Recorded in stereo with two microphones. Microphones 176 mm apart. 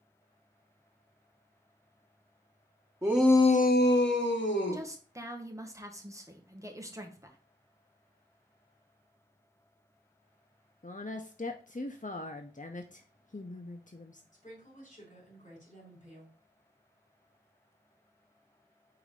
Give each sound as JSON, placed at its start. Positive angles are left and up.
{"t": 3.0, "sound": "a shout", "side_deg": -20, "distance_m": 0.7}
{"t": 4.7, "sound": "a woman speaking", "side_deg": -15, "distance_m": 1.1}
{"t": 10.8, "sound": "a woman speaking", "side_deg": 45, "distance_m": 0.5}
{"t": 14.3, "sound": "a woman speaking", "side_deg": 45, "distance_m": 4.0}